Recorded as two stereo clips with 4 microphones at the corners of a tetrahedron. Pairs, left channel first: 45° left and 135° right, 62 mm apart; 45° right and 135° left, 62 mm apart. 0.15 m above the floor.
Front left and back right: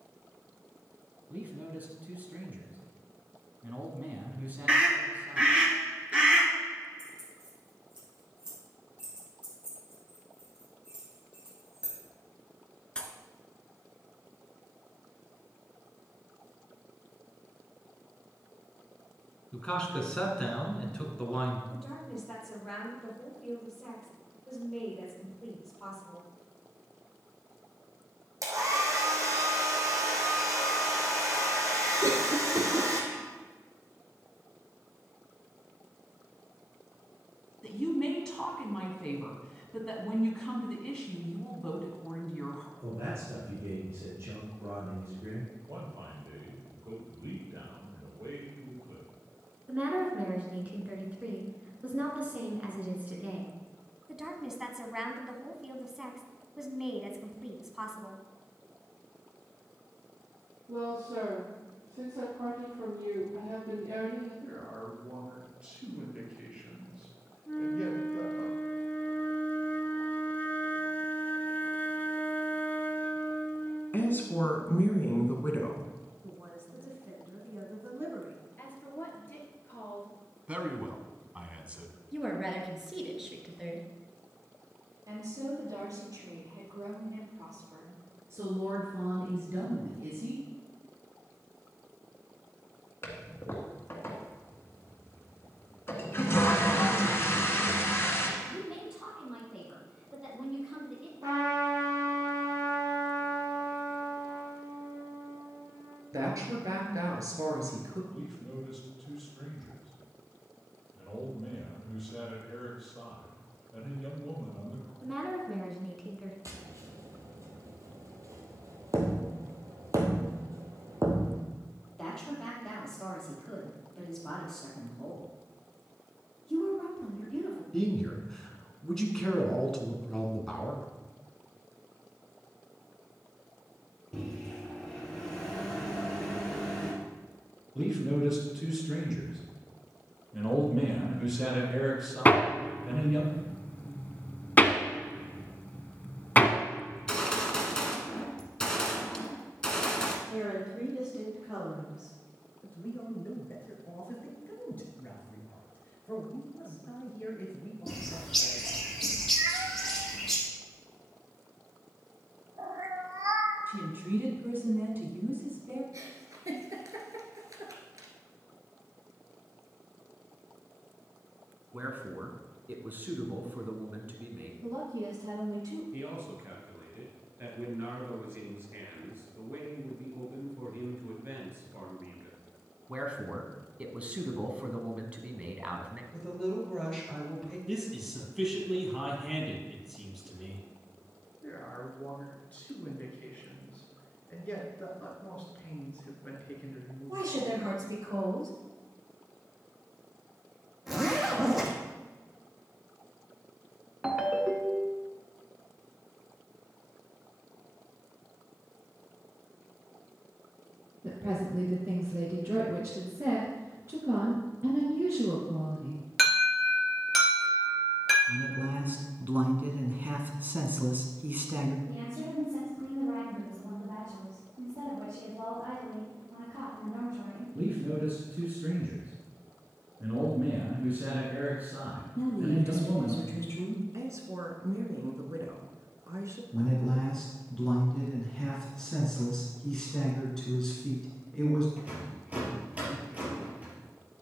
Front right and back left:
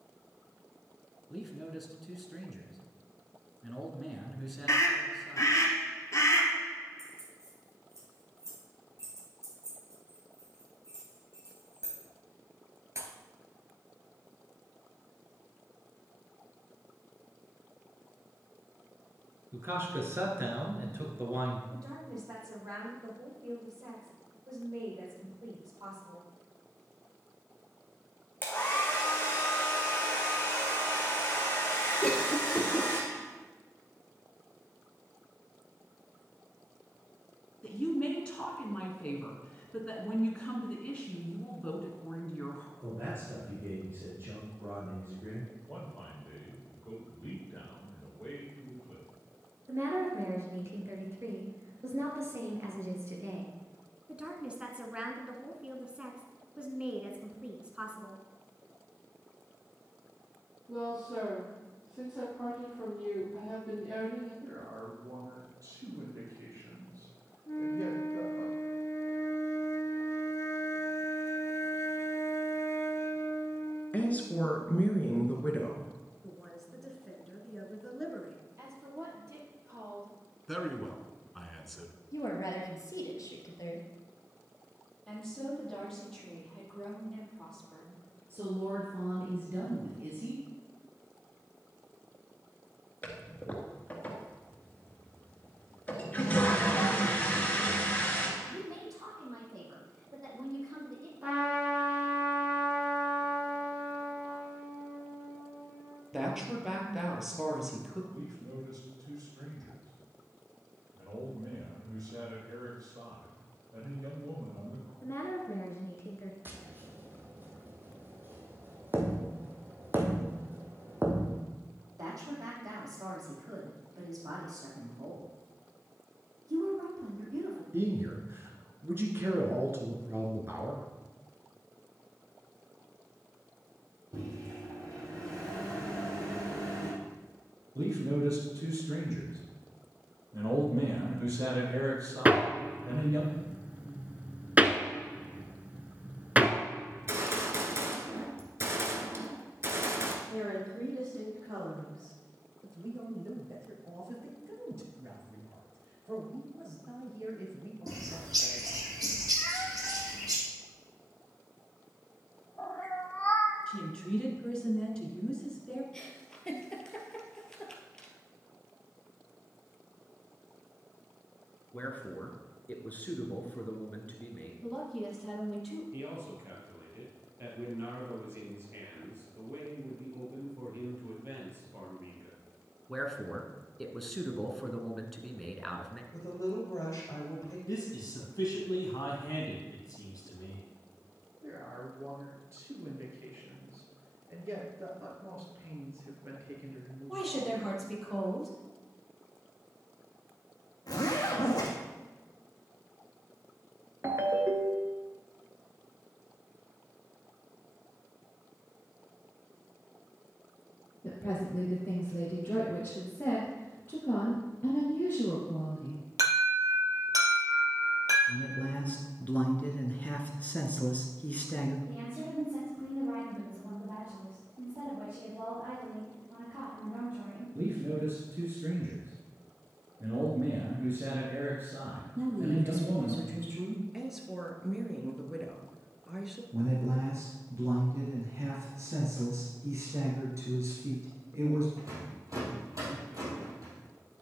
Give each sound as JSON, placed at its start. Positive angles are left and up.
{"t": 1.3, "sound": "a man speaking", "azimuth_deg": -135, "distance_m": 1.6}
{"t": 4.7, "sound": "a scream", "azimuth_deg": -70, "distance_m": 3.0}
{"t": 7.0, "sound": "keys jangling", "azimuth_deg": 150, "distance_m": 5.0}
{"t": 12.9, "sound": "a pop", "azimuth_deg": 115, "distance_m": 1.0}
{"t": 19.5, "sound": "a man speaking", "azimuth_deg": 115, "distance_m": 2.0}
{"t": 21.7, "sound": "a woman speaking", "azimuth_deg": 130, "distance_m": 5.0}
{"t": 28.4, "sound": "a hair dryer", "azimuth_deg": -105, "distance_m": 2.0}
{"t": 32.0, "sound": "a cough", "azimuth_deg": -115, "distance_m": 2.5}
{"t": 37.6, "sound": "a woman speaking", "azimuth_deg": -15, "distance_m": 1.5}
{"t": 42.8, "sound": "a man speaking", "azimuth_deg": 180, "distance_m": 4.5}
{"t": 45.7, "sound": "a man speaking", "azimuth_deg": -120, "distance_m": 4.5}
{"t": 49.7, "sound": "a woman speaking", "azimuth_deg": 165, "distance_m": 2.5}
{"t": 54.1, "sound": "a woman speaking", "azimuth_deg": 155, "distance_m": 1.2}
{"t": 60.7, "sound": "a woman speaking", "azimuth_deg": -140, "distance_m": 4.0}
{"t": 64.4, "sound": "a man speaking", "azimuth_deg": 150, "distance_m": 3.5}
{"t": 67.5, "sound": "a flute", "azimuth_deg": -15, "distance_m": 0.6}
{"t": 73.9, "sound": "a woman speaking", "azimuth_deg": 5, "distance_m": 1.5}
{"t": 76.2, "sound": "a woman speaking", "azimuth_deg": -130, "distance_m": 1.8}
{"t": 78.6, "sound": "a woman speaking", "azimuth_deg": 95, "distance_m": 3.0}
{"t": 80.5, "sound": "a man speaking", "azimuth_deg": -130, "distance_m": 1.0}
{"t": 82.1, "sound": "a woman speaking", "azimuth_deg": -55, "distance_m": 2.0}
{"t": 85.1, "sound": "a woman speaking", "azimuth_deg": -130, "distance_m": 4.5}
{"t": 88.3, "sound": "a woman speaking", "azimuth_deg": 180, "distance_m": 2.5}
{"t": 93.0, "sound": "a toilet flushing", "azimuth_deg": 10, "distance_m": 1.8}
{"t": 98.4, "sound": "a woman speaking", "azimuth_deg": 150, "distance_m": 5.0}
{"t": 101.2, "sound": "a trumpet", "azimuth_deg": -160, "distance_m": 4.0}
{"t": 106.1, "sound": "a woman speaking", "azimuth_deg": -140, "distance_m": 2.5}
{"t": 108.1, "sound": "a man speaking", "azimuth_deg": 135, "distance_m": 5.0}
{"t": 115.0, "sound": "a woman speaking", "azimuth_deg": -45, "distance_m": 1.5}
{"t": 116.5, "sound": "tapping", "azimuth_deg": -170, "distance_m": 1.6}
{"t": 122.0, "sound": "a woman speaking", "azimuth_deg": 125, "distance_m": 4.5}
{"t": 127.7, "sound": "a man speaking", "azimuth_deg": 125, "distance_m": 1.9}
{"t": 134.1, "sound": "a microwave", "azimuth_deg": 125, "distance_m": 3.5}
{"t": 137.8, "sound": "a man speaking", "azimuth_deg": 140, "distance_m": 4.0}
{"t": 142.2, "sound": "hammering", "azimuth_deg": 85, "distance_m": 0.8}
{"t": 146.9, "sound": "a gunshot", "azimuth_deg": 115, "distance_m": 1.4}
{"t": 150.3, "sound": "a woman speaking", "azimuth_deg": 145, "distance_m": 4.0}
{"t": 152.6, "sound": "a man speaking", "azimuth_deg": 100, "distance_m": 3.5}
{"t": 157.9, "sound": "a bird", "azimuth_deg": 130, "distance_m": 4.5}
{"t": 159.4, "sound": "a cat meowing", "azimuth_deg": -110, "distance_m": 0.7}
{"t": 163.7, "sound": "a woman speaking", "azimuth_deg": -110, "distance_m": 1.9}
{"t": 165.9, "sound": "a giggle", "azimuth_deg": -125, "distance_m": 1.6}
{"t": 171.7, "sound": "a man speaking", "azimuth_deg": -95, "distance_m": 1.6}
{"t": 174.6, "sound": "a woman speaking", "azimuth_deg": -135, "distance_m": 4.5}
{"t": 175.9, "sound": "a man speaking", "azimuth_deg": 175, "distance_m": 3.0}
{"t": 182.9, "sound": "a man speaking", "azimuth_deg": -125, "distance_m": 1.1}
{"t": 186.1, "sound": "a woman speaking", "azimuth_deg": -45, "distance_m": 3.0}
{"t": 187.7, "sound": "a man speaking", "azimuth_deg": -55, "distance_m": 3.5}
{"t": 191.4, "sound": "a man speaking", "azimuth_deg": 105, "distance_m": 3.0}
{"t": 197.1, "sound": "a woman speaking", "azimuth_deg": -135, "distance_m": 3.5}
{"t": 200.9, "sound": "a zipper", "azimuth_deg": -50, "distance_m": 2.0}
{"t": 204.0, "sound": "a ringtone", "azimuth_deg": 150, "distance_m": 0.8}
{"t": 211.0, "sound": "a woman speaking", "azimuth_deg": -105, "distance_m": 3.0}
{"t": 216.2, "sound": "an alarm", "azimuth_deg": 130, "distance_m": 3.0}
{"t": 218.3, "sound": "a man speaking", "azimuth_deg": -95, "distance_m": 1.4}
{"t": 221.9, "sound": "a woman speaking", "azimuth_deg": -165, "distance_m": 4.0}
{"t": 227.6, "sound": "a man speaking", "azimuth_deg": 170, "distance_m": 1.7}
{"t": 232.2, "sound": "a woman speaking", "azimuth_deg": 85, "distance_m": 3.5}
{"t": 233.9, "sound": "a woman speaking", "azimuth_deg": -140, "distance_m": 1.7}
{"t": 236.5, "sound": "a man speaking", "azimuth_deg": 120, "distance_m": 2.5}
{"t": 241.8, "sound": "a rattle", "azimuth_deg": 160, "distance_m": 3.5}